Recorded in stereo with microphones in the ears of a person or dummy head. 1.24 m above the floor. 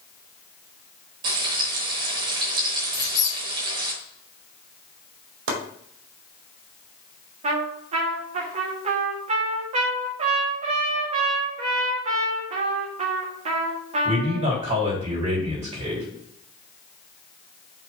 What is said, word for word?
We need not call it the Arabian's cave.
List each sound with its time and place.
1.2 s frying: 30° right (ahead or behind), 1.1 m
2.9 s a squeak: 25° left (ahead or behind), 0.8 m
5.5 s chopping: 85° right, 1.9 m
7.4 s a trumpet: 40° right (ahead or behind), 1.4 m
14.1 s a man speaking: 35° right (ahead or behind), 3.5 m